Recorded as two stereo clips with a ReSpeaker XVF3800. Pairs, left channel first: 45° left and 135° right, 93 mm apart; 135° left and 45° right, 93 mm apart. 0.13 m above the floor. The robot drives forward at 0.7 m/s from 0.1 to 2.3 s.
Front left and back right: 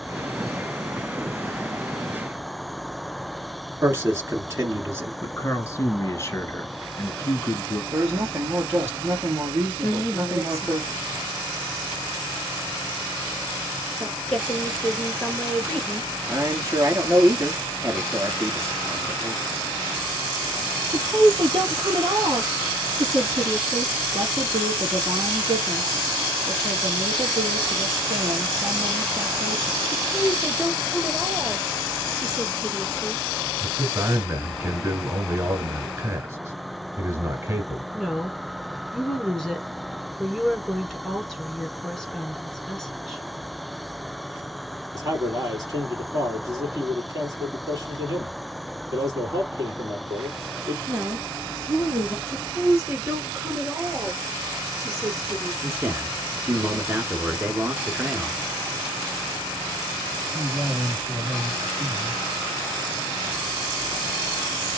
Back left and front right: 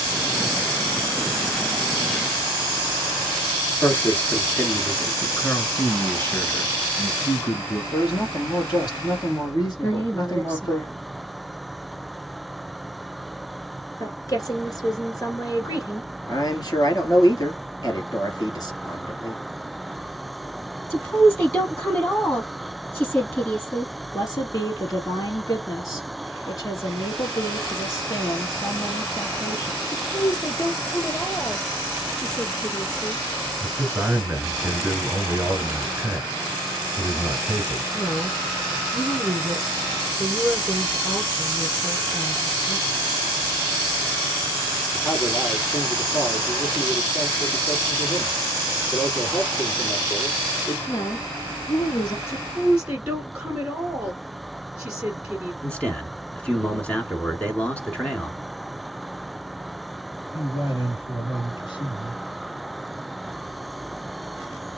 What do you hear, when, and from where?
3.8 s a man speaking: 175° right, 1.4 m
5.2 s a man speaking: 85° left, 1.4 m
7.9 s a man speaking: 165° left, 3 m
9.8 s a woman speaking: 90° left, 1.6 m
14.0 s a woman speaking: 125° left, 2 m
16.3 s a man speaking: 170° left, 2 m
20.9 s a woman speaking: 160° right, 2.5 m
24.1 s a woman speaking: straight behind, 2.5 m
29.9 s a woman speaking: 150° left, 2.0 m
33.6 s a man speaking: 100° right, 1.4 m
37.9 s a woman speaking: 35° right, 1.5 m
44.9 s a man speaking: straight behind, 3 m
50.9 s a woman speaking: 155° left, 2 m
52.3 s a woman speaking: 100° right, 1.2 m
55.6 s a man speaking: 165° right, 1.6 m
60.3 s a man speaking: 160° left, 3.5 m